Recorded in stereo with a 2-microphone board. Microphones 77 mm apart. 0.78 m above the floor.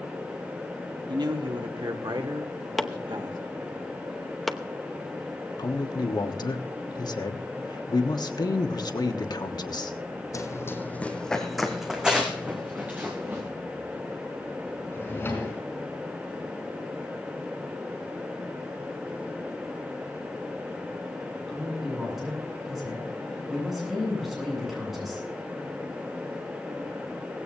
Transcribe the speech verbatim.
He knew he would appear brighter as he passed. "Come with me, Walter," he said. "We must fain persuade the Countess." We must fain persuade the Countess.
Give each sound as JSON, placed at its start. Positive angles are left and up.
{"t": 1.1, "sound": "a man speaking", "side_deg": -60, "distance_m": 1.4}
{"t": 2.8, "sound": "chopping", "side_deg": 0, "distance_m": 0.9}
{"t": 5.6, "sound": "a man speaking", "side_deg": 55, "distance_m": 1.2}
{"t": 10.3, "sound": "running footsteps", "side_deg": 45, "distance_m": 1.6}
{"t": 14.9, "sound": "a drawer", "side_deg": 25, "distance_m": 4.5}
{"t": 21.5, "sound": "a man speaking", "side_deg": -5, "distance_m": 8.0}